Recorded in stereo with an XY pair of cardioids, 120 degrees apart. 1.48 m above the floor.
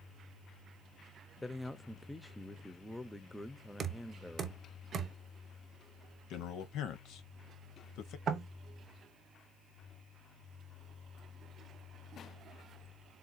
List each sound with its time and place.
1.4 s a man speaking: 5° left, 0.5 m
3.8 s knocking: 45° right, 0.8 m
6.3 s a man speaking: 65° left, 0.8 m
8.3 s knocking: 50° right, 0.8 m